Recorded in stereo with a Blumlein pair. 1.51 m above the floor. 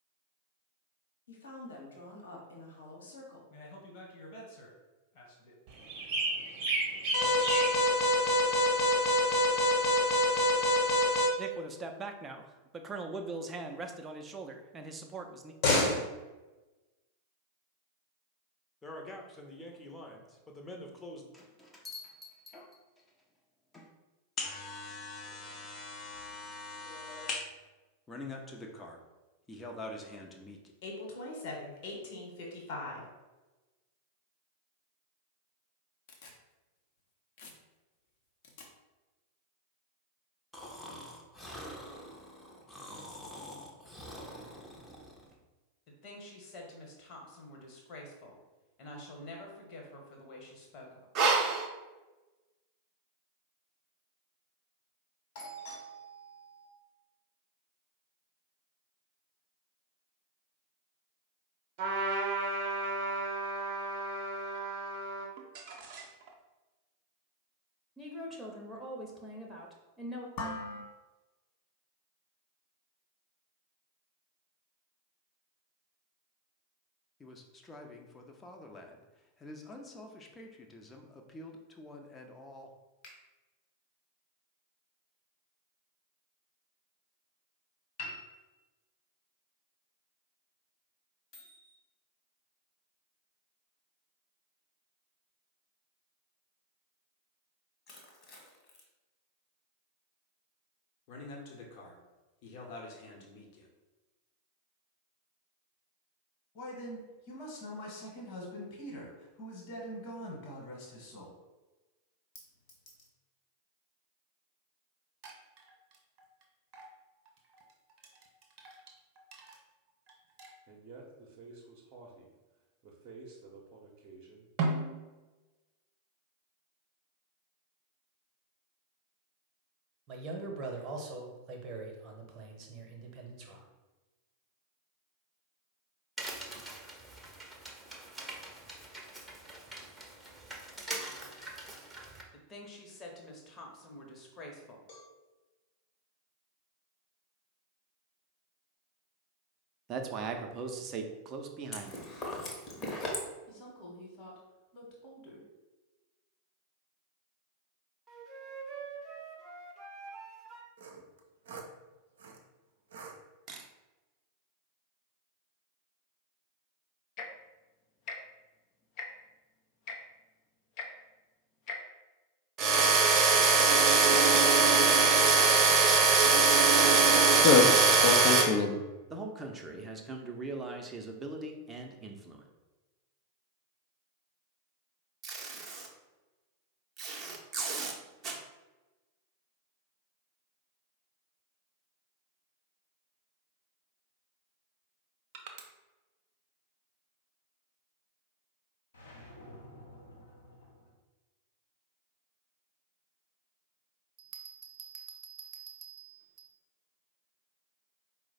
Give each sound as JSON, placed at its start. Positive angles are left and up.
{"t": 1.3, "sound": "a woman speaking", "azimuth_deg": 65, "distance_m": 1.0}
{"t": 3.5, "sound": "a man speaking", "azimuth_deg": 45, "distance_m": 1.3}
{"t": 5.7, "sound": "a bird", "azimuth_deg": -40, "distance_m": 1.0}
{"t": 7.1, "sound": "an alarm", "azimuth_deg": 40, "distance_m": 1.4}
{"t": 11.4, "sound": "a man speaking", "azimuth_deg": -15, "distance_m": 0.5}
{"t": 15.6, "sound": "a door slam", "azimuth_deg": 45, "distance_m": 1.1}
{"t": 18.8, "sound": "a man speaking", "azimuth_deg": 15, "distance_m": 0.8}
{"t": 21.3, "sound": "a bell", "azimuth_deg": 15, "distance_m": 0.6}
{"t": 24.4, "sound": "a buzzer", "azimuth_deg": 35, "distance_m": 0.6}
{"t": 28.1, "sound": "a man speaking", "azimuth_deg": 15, "distance_m": 0.6}
{"t": 30.8, "sound": "a woman speaking", "azimuth_deg": 50, "distance_m": 1.2}
{"t": 36.1, "sound": "tearing paper", "azimuth_deg": 50, "distance_m": 0.7}
{"t": 40.5, "sound": "snoring", "azimuth_deg": 10, "distance_m": 0.7}
{"t": 45.9, "sound": "a woman speaking", "azimuth_deg": 40, "distance_m": 1.2}
{"t": 51.1, "sound": "breathing", "azimuth_deg": -35, "distance_m": 0.6}
{"t": 55.4, "sound": "a doorbell", "azimuth_deg": 50, "distance_m": 1.2}
{"t": 61.8, "sound": "a trumpet", "azimuth_deg": -45, "distance_m": 1.0}
{"t": 65.4, "sound": "crumpling", "azimuth_deg": -45, "distance_m": 0.8}
{"t": 68.0, "sound": "a woman speaking", "azimuth_deg": 5, "distance_m": 0.9}
{"t": 70.4, "sound": "dishes clattering", "azimuth_deg": 40, "distance_m": 1.4}
{"t": 77.2, "sound": "a man speaking", "azimuth_deg": 20, "distance_m": 0.7}
{"t": 83.0, "sound": "a finger snap", "azimuth_deg": 40, "distance_m": 1.2}
{"t": 88.0, "sound": "a piano", "azimuth_deg": 40, "distance_m": 1.3}
{"t": 91.3, "sound": "a microwave", "azimuth_deg": 30, "distance_m": 1.2}
{"t": 97.9, "sound": "crushing", "azimuth_deg": 35, "distance_m": 1.2}
{"t": 101.1, "sound": "a man speaking", "azimuth_deg": 45, "distance_m": 1.0}
{"t": 106.5, "sound": "a man speaking", "azimuth_deg": 40, "distance_m": 1.3}
{"t": 112.3, "sound": "a clink", "azimuth_deg": 45, "distance_m": 1.3}
{"t": 115.2, "sound": "a chime", "azimuth_deg": -40, "distance_m": 1.2}
{"t": 120.7, "sound": "a man speaking", "azimuth_deg": -40, "distance_m": 0.8}
{"t": 124.6, "sound": "a snare drum", "azimuth_deg": -40, "distance_m": 1.0}
{"t": 130.1, "sound": "a man speaking", "azimuth_deg": -35, "distance_m": 1.0}
{"t": 136.2, "sound": "a crack", "azimuth_deg": 0, "distance_m": 0.8}
{"t": 142.3, "sound": "a woman speaking", "azimuth_deg": 25, "distance_m": 0.9}
{"t": 144.9, "sound": "a cowbell", "azimuth_deg": 50, "distance_m": 1.0}
{"t": 149.9, "sound": "a man speaking", "azimuth_deg": -30, "distance_m": 0.6}
{"t": 151.7, "sound": "chewing", "azimuth_deg": 25, "distance_m": 1.0}
{"t": 153.5, "sound": "a woman speaking", "azimuth_deg": 35, "distance_m": 1.1}
{"t": 158.1, "sound": "a flute", "azimuth_deg": -15, "distance_m": 0.8}
{"t": 160.8, "sound": "sawing", "azimuth_deg": -65, "distance_m": 0.6}
{"t": 163.5, "sound": "a camera shutter", "azimuth_deg": -30, "distance_m": 0.7}
{"t": 167.2, "sound": "ticking", "azimuth_deg": 40, "distance_m": 0.5}
{"t": 172.6, "sound": "a drill", "azimuth_deg": -25, "distance_m": 0.9}
{"t": 177.4, "sound": "a man speaking", "azimuth_deg": 40, "distance_m": 0.5}
{"t": 179.1, "sound": "a man speaking", "azimuth_deg": -15, "distance_m": 0.7}
{"t": 185.2, "sound": "tape being pulled", "azimuth_deg": -25, "distance_m": 0.7}
{"t": 195.3, "sound": "crushing", "azimuth_deg": -50, "distance_m": 0.6}
{"t": 198.9, "sound": "a whoosh", "azimuth_deg": 70, "distance_m": 0.8}
{"t": 204.2, "sound": "a bell", "azimuth_deg": -25, "distance_m": 0.7}